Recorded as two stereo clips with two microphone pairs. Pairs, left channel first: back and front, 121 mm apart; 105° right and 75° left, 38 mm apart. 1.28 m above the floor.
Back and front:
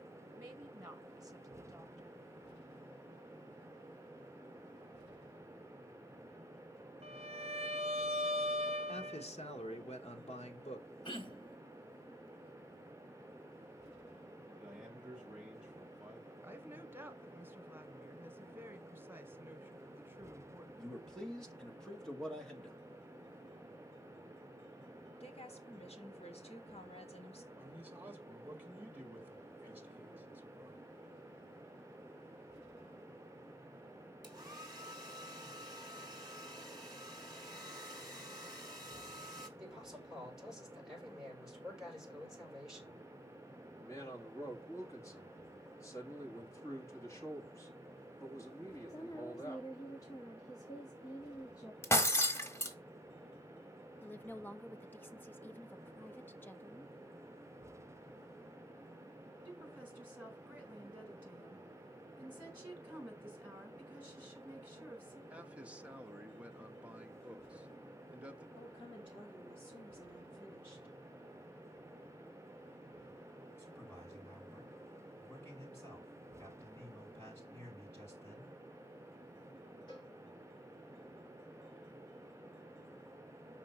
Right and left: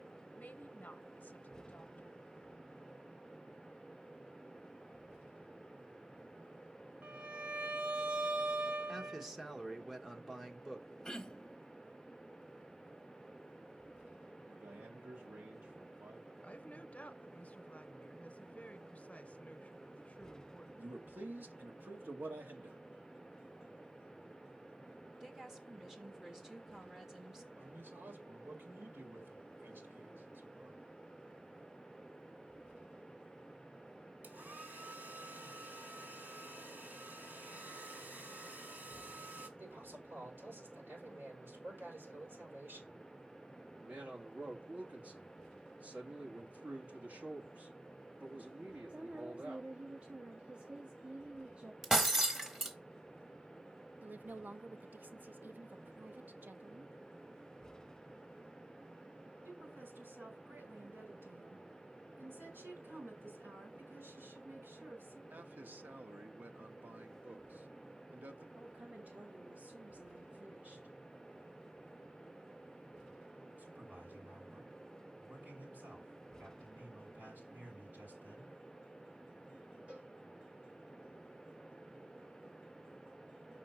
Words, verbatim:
Maybe not, he said to the doctor. Half his salary went on buying books. Diameters range from five. I've no doubt that Mister Vladimir has a very precise notion of the true importance. You were pleased and approved of what I had done. Dick asked permission for his two comrades and himself. Oh, Miss Osborne, what can you do with her face to face as well? The Apostle Paul tells us that every man must work out his own salvation. The man on the rope, Wilkinson, suddenly went through to the shoulders, but was immediately Some hauled out. Later he returned, his face beaming with joy. You live no longer with the decencies even of a private gentleman? You professed yourself greatly indebted to him, and said she'd come at this hour because she should make sure of seeing. Half his salary went on buying books, and at the... I will come and tell you as soon as I am finished. Supervising our work, working himself, Captain Nemo passed near me just then.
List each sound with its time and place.
0.4 s a woman speaking: 65° right, 0.6 m
7.0 s a violin: 25° left, 0.6 m
8.9 s a man speaking: 155° left, 1.1 m
11.1 s throat clearing: 175° right, 1.1 m
14.5 s a man speaking: 80° left, 1.0 m
16.4 s a woman speaking: 70° right, 0.8 m
20.8 s a man speaking: 95° left, 1.6 m
25.2 s a woman speaking: 150° left, 1.6 m
27.6 s a man speaking: 70° left, 1.9 m
34.2 s a hair dryer: 50° left, 1.8 m
39.6 s a man speaking: 85° left, 5 m
43.8 s a man speaking: 115° left, 2.5 m
48.9 s a woman speaking: 120° left, 1.0 m
51.8 s breaking glass: 145° left, 1.1 m
54.0 s a woman speaking: 105° left, 0.7 m
59.5 s a woman speaking: 70° left, 4.5 m
65.3 s a man speaking: 80° left, 0.9 m
68.5 s a woman speaking: 105° left, 4 m
73.6 s a man speaking: 110° left, 5.5 m
79.9 s a cowbell: 130° left, 4 m